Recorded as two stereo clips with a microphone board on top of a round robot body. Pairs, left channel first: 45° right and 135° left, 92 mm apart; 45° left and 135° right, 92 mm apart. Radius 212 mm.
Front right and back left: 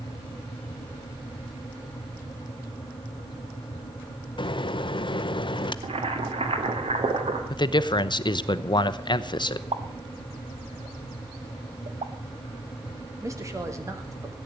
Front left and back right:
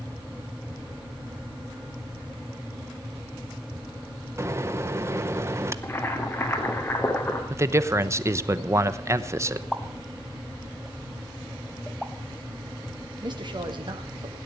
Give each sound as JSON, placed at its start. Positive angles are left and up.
{"t": 4.4, "sound": "a microwave", "azimuth_deg": -75, "distance_m": 0.9}
{"t": 5.8, "sound": "boiling", "azimuth_deg": 115, "distance_m": 1.9}
{"t": 7.5, "sound": "a man speaking", "azimuth_deg": -75, "distance_m": 1.0}
{"t": 9.7, "sound": "a pop", "azimuth_deg": 135, "distance_m": 1.0}
{"t": 13.2, "sound": "a man speaking", "azimuth_deg": -170, "distance_m": 2.5}